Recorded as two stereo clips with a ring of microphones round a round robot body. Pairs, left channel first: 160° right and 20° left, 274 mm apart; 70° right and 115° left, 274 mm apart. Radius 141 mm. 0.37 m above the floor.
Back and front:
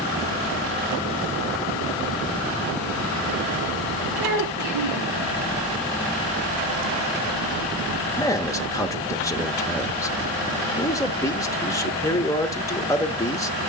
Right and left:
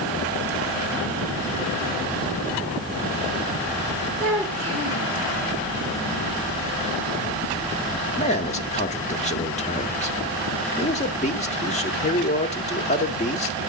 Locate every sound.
4.2 s a child speaking: 15° left, 2.5 m
8.2 s a man speaking: 90° right, 0.9 m